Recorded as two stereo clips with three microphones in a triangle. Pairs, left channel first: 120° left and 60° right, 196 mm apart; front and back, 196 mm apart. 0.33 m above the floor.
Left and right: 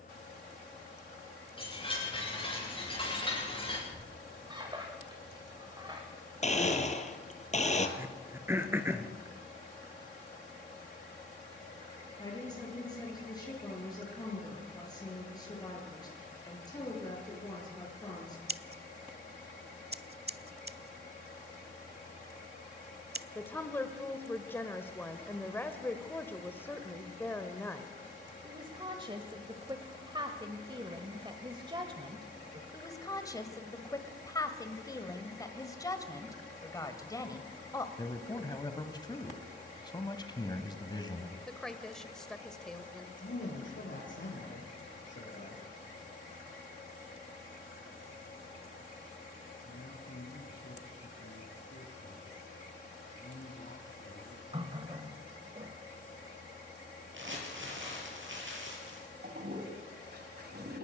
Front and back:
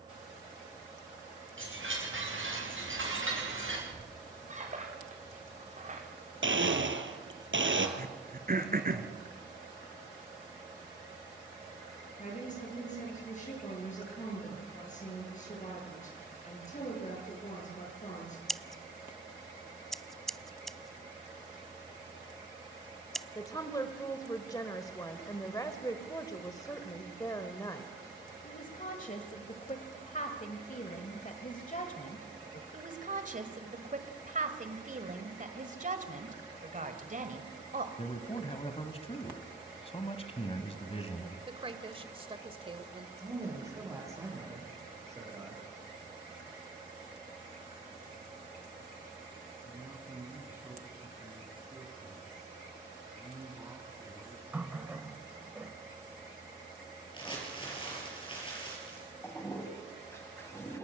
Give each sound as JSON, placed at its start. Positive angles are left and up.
{"t": 1.6, "sound": "a chime", "azimuth_deg": -175, "distance_m": 7.0}
{"t": 3.9, "sound": "a squeak", "azimuth_deg": -130, "distance_m": 4.5}
{"t": 6.4, "sound": "a blender", "azimuth_deg": 170, "distance_m": 2.0}
{"t": 8.0, "sound": "throat clearing", "azimuth_deg": -140, "distance_m": 1.9}
{"t": 12.2, "sound": "a woman speaking", "azimuth_deg": 50, "distance_m": 7.0}
{"t": 18.5, "sound": "scissors", "azimuth_deg": -90, "distance_m": 0.6}
{"t": 23.4, "sound": "a woman speaking", "azimuth_deg": 50, "distance_m": 1.4}
{"t": 28.4, "sound": "a woman speaking", "azimuth_deg": -10, "distance_m": 1.5}
{"t": 32.7, "sound": "a woman speaking", "azimuth_deg": 180, "distance_m": 1.8}
{"t": 38.0, "sound": "a man speaking", "azimuth_deg": 55, "distance_m": 1.7}
{"t": 41.5, "sound": "a woman speaking", "azimuth_deg": -155, "distance_m": 1.4}
{"t": 43.2, "sound": "a man speaking", "azimuth_deg": 105, "distance_m": 7.0}
{"t": 49.6, "sound": "a man speaking", "azimuth_deg": 100, "distance_m": 3.0}
{"t": 54.5, "sound": "a running tap", "azimuth_deg": -100, "distance_m": 1.0}
{"t": 57.1, "sound": "crumpling", "azimuth_deg": -65, "distance_m": 7.5}
{"t": 59.2, "sound": "a toilet flushing", "azimuth_deg": -75, "distance_m": 2.5}